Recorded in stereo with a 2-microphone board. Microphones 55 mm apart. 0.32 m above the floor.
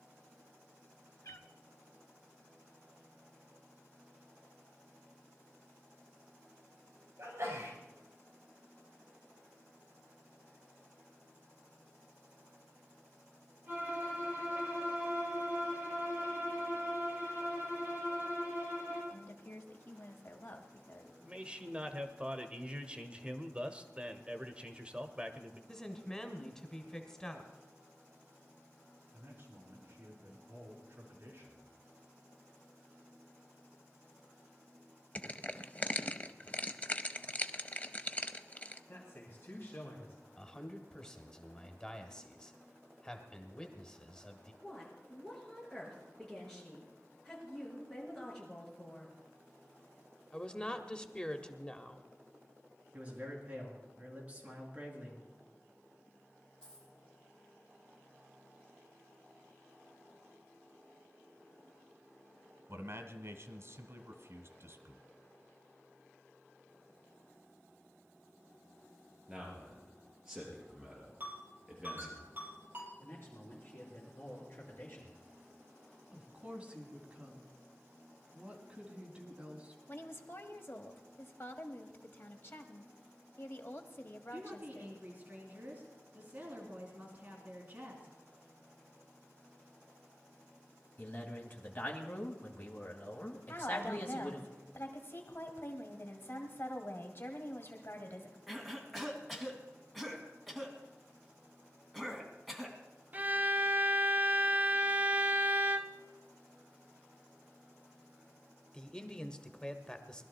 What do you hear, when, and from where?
1.2 s a cat meowing: 85° left, 1.0 m
7.2 s a sneeze: 55° right (ahead or behind), 6 m
13.7 s a violin: 25° right (ahead or behind), 8.5 m
19.1 s a woman speaking: 50° left (ahead or behind), 1.6 m
21.2 s a man speaking: 20° right (ahead or behind), 0.9 m
25.7 s a woman speaking: 10° left (ahead or behind), 1.4 m
29.1 s a man speaking: 40° right (ahead or behind), 4.5 m
35.1 s crushing: 30° left (ahead or behind), 0.6 m
38.9 s a man speaking: 45° left (ahead or behind), 2.5 m
40.4 s a man speaking: 15° left (ahead or behind), 1.4 m
44.6 s a woman speaking: 10° left (ahead or behind), 6 m
50.3 s a woman speaking: 20° left (ahead or behind), 0.9 m
52.9 s a man speaking: 20° right (ahead or behind), 4.5 m
56.6 s a dropped coin: 15° left (ahead or behind), 6 m
62.7 s a man speaking: 55° right (ahead or behind), 1.5 m
69.3 s a man speaking: 5° right (ahead or behind), 5.5 m
71.2 s a ringtone: 35° right (ahead or behind), 5.5 m
73.0 s a man speaking: 45° left (ahead or behind), 4.5 m
76.1 s a woman speaking: 20° right (ahead or behind), 2.5 m
79.9 s a woman speaking: 45° left (ahead or behind), 1.3 m
84.3 s a woman speaking: 30° right (ahead or behind), 3 m
91.0 s a man speaking: 40° left (ahead or behind), 2 m
93.5 s a woman speaking: 45° left (ahead or behind), 1.7 m
98.5 s a cough: 5° left (ahead or behind), 2.5 m
103.1 s a violin: 30° right (ahead or behind), 0.5 m
108.7 s a man speaking: 15° left (ahead or behind), 1.0 m